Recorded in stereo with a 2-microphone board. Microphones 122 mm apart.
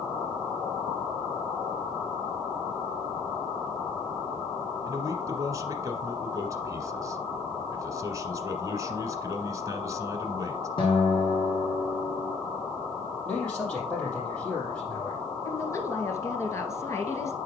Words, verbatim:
In a week, the Bolshevik government will go to pieces. If the socialist revolutionaries could only stand aside and wait. Know your subject better than your hearers, Miller. From the little I have gathered outside, it is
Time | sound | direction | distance
4.9 | a man speaking | 25° right (ahead or behind) | 1.4 m
10.8 | a guitar | 45° left (ahead or behind) | 3 m
13.2 | a man speaking | 10° left (ahead or behind) | 5 m
15.4 | a woman speaking | 25° left (ahead or behind) | 2 m